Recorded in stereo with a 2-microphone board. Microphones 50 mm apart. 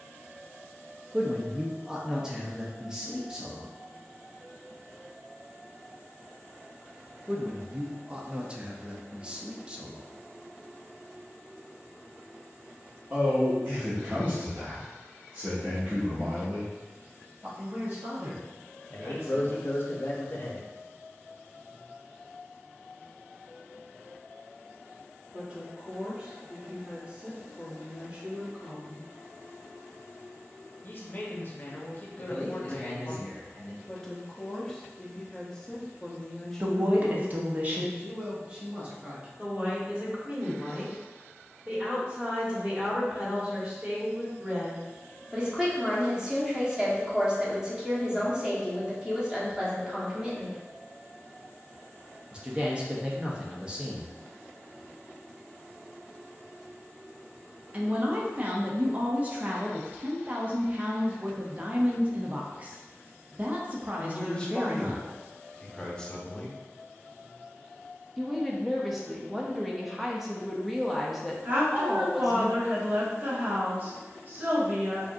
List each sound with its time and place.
1.1 s a man speaking: 10° right (ahead or behind), 0.7 m
7.3 s a man speaking: 20° right (ahead or behind), 0.6 m
13.1 s a man speaking: 25° right (ahead or behind), 1.4 m
17.6 s a man speaking: 45° right (ahead or behind), 0.9 m
18.9 s a man speaking: 50° left (ahead or behind), 0.7 m
25.3 s a woman speaking: 20° right (ahead or behind), 1.7 m
30.8 s a man speaking: 40° left (ahead or behind), 0.8 m
32.2 s a man speaking: 30° left (ahead or behind), 1.6 m
33.9 s a woman speaking: 10° left (ahead or behind), 0.8 m
36.6 s a woman speaking: 30° right (ahead or behind), 0.8 m
38.0 s a man speaking: 20° right (ahead or behind), 1.1 m
39.4 s a woman speaking: 25° right (ahead or behind), 1.9 m
45.3 s a woman speaking: 15° right (ahead or behind), 1.3 m
52.3 s a man speaking: 20° right (ahead or behind), 0.7 m
57.7 s a woman speaking: 30° right (ahead or behind), 0.5 m
64.0 s a man speaking: 15° left (ahead or behind), 0.8 m
68.2 s a woman speaking: centre (ahead or behind), 0.6 m
71.5 s a woman speaking: 40° right (ahead or behind), 1.1 m